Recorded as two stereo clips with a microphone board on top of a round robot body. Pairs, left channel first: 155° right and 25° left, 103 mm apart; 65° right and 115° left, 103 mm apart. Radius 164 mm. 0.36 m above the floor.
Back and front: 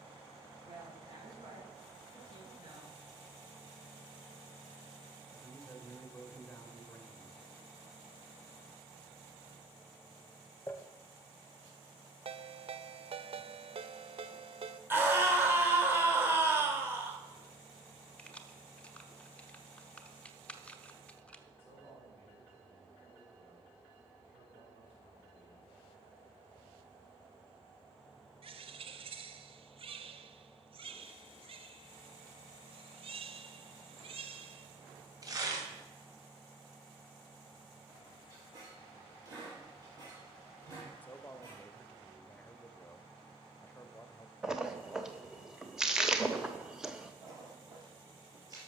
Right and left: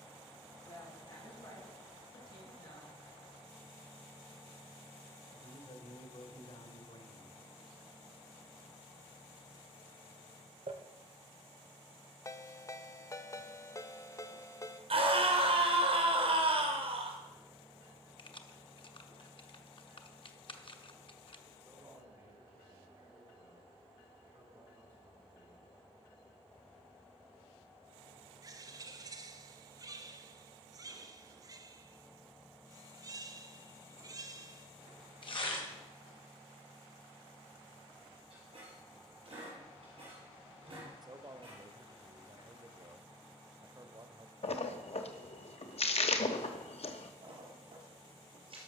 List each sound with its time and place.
0.6 s a woman speaking: 30° right, 4.5 m; by 2.9 s 20° right, 6 m
5.3 s a man speaking: 75° right, 2 m
10.7 s crumpling: 135° left, 0.7 m
12.2 s a ringtone: 5° right, 0.6 m
14.9 s a scream: 90° left, 3 m
18.2 s keys jangling: 80° right, 1.1 m
21.6 s a man speaking: 45° left, 6.5 m
28.4 s a bird: 55° left, 0.7 m
35.2 s tearing paper: 30° right, 2.0 m
38.3 s a squeak: 75° left, 5.5 m
41.0 s a man speaking: 135° left, 1.0 m
44.4 s a splash: 60° right, 1.1 m
47.2 s a splash: 75° left, 3.5 m